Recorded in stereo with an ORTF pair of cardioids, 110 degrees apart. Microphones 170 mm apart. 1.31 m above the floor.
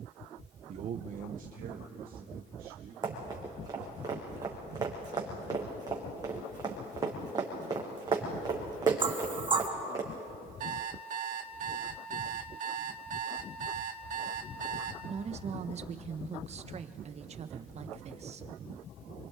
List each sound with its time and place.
0.7 s a man speaking: 40° right, 0.5 m; by 2.9 s 60° right, 3 m
3.0 s running footsteps: 25° right, 5 m
9.0 s knocking: 30° right, 1.7 m
10.6 s an alarm clock: 55° right, 1.4 m
15.1 s a woman speaking: 40° right, 1.0 m